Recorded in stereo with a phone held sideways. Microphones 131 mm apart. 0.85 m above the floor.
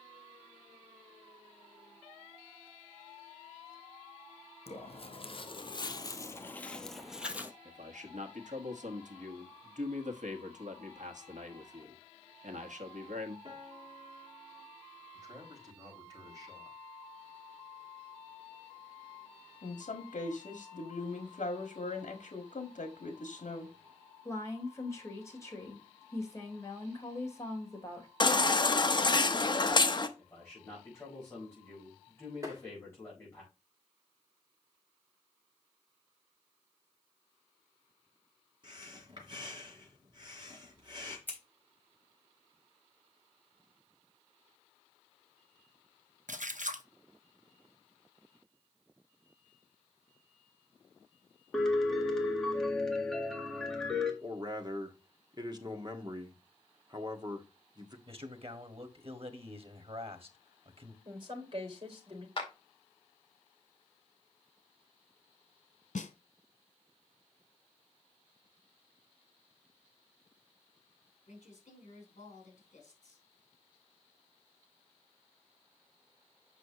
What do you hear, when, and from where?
4.7 s footsteps: 50° left (ahead or behind), 1.4 m; by 7.5 s 15° right (ahead or behind), 1.0 m
7.7 s a man speaking: 70° right (ahead or behind), 1.3 m
13.4 s a piano: 35° right (ahead or behind), 3.5 m
15.1 s a man speaking: 30° right (ahead or behind), 4.5 m
19.6 s a woman speaking: 75° left (ahead or behind), 1.6 m
24.2 s a woman speaking: 25° left (ahead or behind), 3.5 m
28.2 s a baby crying: 35° left (ahead or behind), 0.8 m
30.2 s a man speaking: 20° left (ahead or behind), 5 m
32.4 s tapping: 25° right (ahead or behind), 3 m
38.6 s breathing: 35° right (ahead or behind), 3.5 m
41.3 s scissors: 15° left (ahead or behind), 4 m
46.3 s a splash: 80° right, 0.7 m
51.5 s a piano: 5° left (ahead or behind), 1.9 m
54.2 s a man speaking: 30° right (ahead or behind), 1.5 m
58.1 s a man speaking: 45° right (ahead or behind), 1.6 m
61.0 s a woman speaking: 40° right (ahead or behind), 4 m
62.4 s a clap: 40° left (ahead or behind), 2 m
66.0 s a snare drum: 75° left (ahead or behind), 1.6 m
71.3 s a woman speaking: 65° left (ahead or behind), 4 m